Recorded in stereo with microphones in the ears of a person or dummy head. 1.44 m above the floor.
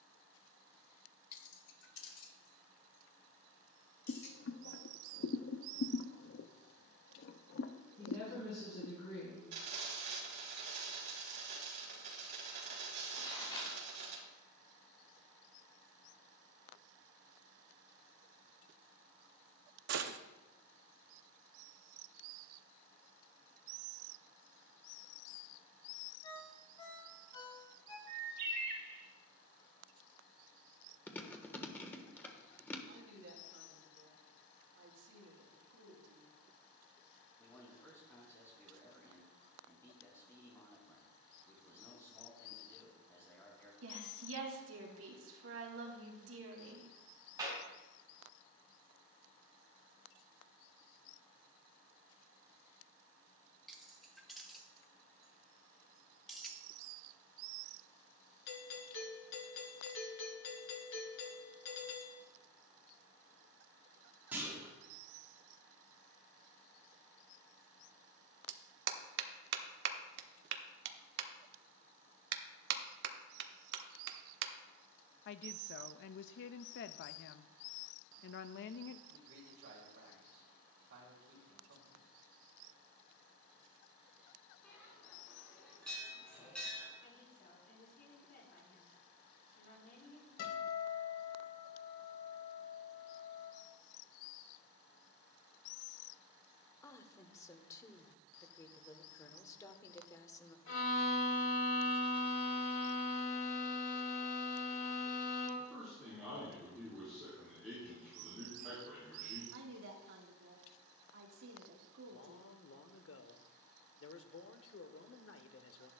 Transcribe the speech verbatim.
He never misses a degree. We won the first contest we were ever in and beat that speedy monoplane, which was no small thing to do, as they are airplanes. Yes, yes, dear beast, for I love you dearly. I did so, and was hid and fed by him. And on landing it... He'd really try to practice, if I would keep him company. I did so, and was hid and fed by him. And on landing it... I think so, too, agreed the little colonel, stopping to fasten the... I knew he was an agent for the new typewriting machine. I knew that kind of book. I'd seen it at school. Long, long ago, there was born through a Roman knight and his wife.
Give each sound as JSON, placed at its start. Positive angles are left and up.
{"t": 1.3, "sound": "keys jangling", "side_deg": 40, "distance_m": 0.9}
{"t": 4.1, "sound": "boiling", "side_deg": 65, "distance_m": 0.6}
{"t": 8.0, "sound": "a woman speaking", "side_deg": 45, "distance_m": 4.5}
{"t": 9.5, "sound": "frying", "side_deg": -60, "distance_m": 2.5}
{"t": 13.2, "sound": "a pop", "side_deg": 25, "distance_m": 4.0}
{"t": 19.9, "sound": "a gunshot", "side_deg": -60, "distance_m": 0.6}
{"t": 26.2, "sound": "a ringtone", "side_deg": 25, "distance_m": 2.0}
{"t": 28.1, "sound": "a bird", "side_deg": -50, "distance_m": 1.0}
{"t": 31.1, "sound": "chewing", "side_deg": 10, "distance_m": 1.3}
{"t": 32.9, "sound": "a woman speaking", "side_deg": -70, "distance_m": 2.5}
{"t": 37.4, "sound": "a man speaking", "side_deg": 15, "distance_m": 3.0}
{"t": 43.8, "sound": "a woman speaking", "side_deg": -85, "distance_m": 2.5}
{"t": 47.4, "sound": "a clap", "side_deg": -20, "distance_m": 4.0}
{"t": 53.7, "sound": "keys jangling", "side_deg": 0, "distance_m": 0.9}
{"t": 58.5, "sound": "a doorbell", "side_deg": 65, "distance_m": 2.5}
{"t": 64.3, "sound": "a clunk", "side_deg": -10, "distance_m": 2.0}
{"t": 68.5, "sound": "a clap", "side_deg": -65, "distance_m": 1.0}
{"t": 75.2, "sound": "a woman speaking", "side_deg": 50, "distance_m": 0.5}
{"t": 79.1, "sound": "a man speaking", "side_deg": -75, "distance_m": 3.0}
{"t": 84.6, "sound": "a bell", "side_deg": 5, "distance_m": 5.0}
{"t": 87.0, "sound": "a woman speaking", "side_deg": 55, "distance_m": 4.0}
{"t": 90.4, "sound": "a guitar", "side_deg": 65, "distance_m": 3.0}
{"t": 96.8, "sound": "a woman speaking", "side_deg": 20, "distance_m": 1.0}
{"t": 100.7, "sound": "a violin", "side_deg": 70, "distance_m": 2.5}
{"t": 105.6, "sound": "a man speaking", "side_deg": 0, "distance_m": 4.0}
{"t": 109.5, "sound": "a woman speaking", "side_deg": -65, "distance_m": 1.5}
{"t": 112.1, "sound": "a man speaking", "side_deg": 70, "distance_m": 1.0}